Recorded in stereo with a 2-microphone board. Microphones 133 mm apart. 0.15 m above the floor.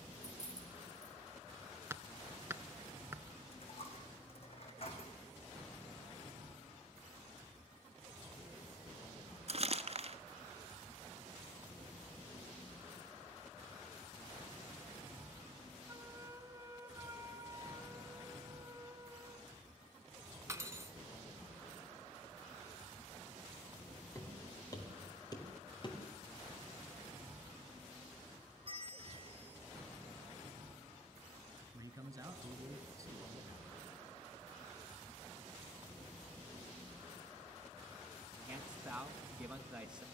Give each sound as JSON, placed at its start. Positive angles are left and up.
{"t": 0.1, "sound": "keys jangling", "side_deg": 65, "distance_m": 3.5}
{"t": 1.9, "sound": "hammering", "side_deg": -20, "distance_m": 0.8}
{"t": 3.5, "sound": "a dropped coin", "side_deg": 45, "distance_m": 3.5}
{"t": 9.5, "sound": "crumpling", "side_deg": -50, "distance_m": 1.0}
{"t": 15.9, "sound": "a flute", "side_deg": -25, "distance_m": 0.8}
{"t": 20.5, "sound": "cutlery clinking", "side_deg": -20, "distance_m": 0.8}
{"t": 24.1, "sound": "footsteps", "side_deg": 20, "distance_m": 4.5}
{"t": 28.6, "sound": "a bell", "side_deg": -50, "distance_m": 1.3}
{"t": 31.7, "sound": "a man speaking", "side_deg": -25, "distance_m": 1.5}
{"t": 38.5, "sound": "a man speaking", "side_deg": -10, "distance_m": 1.1}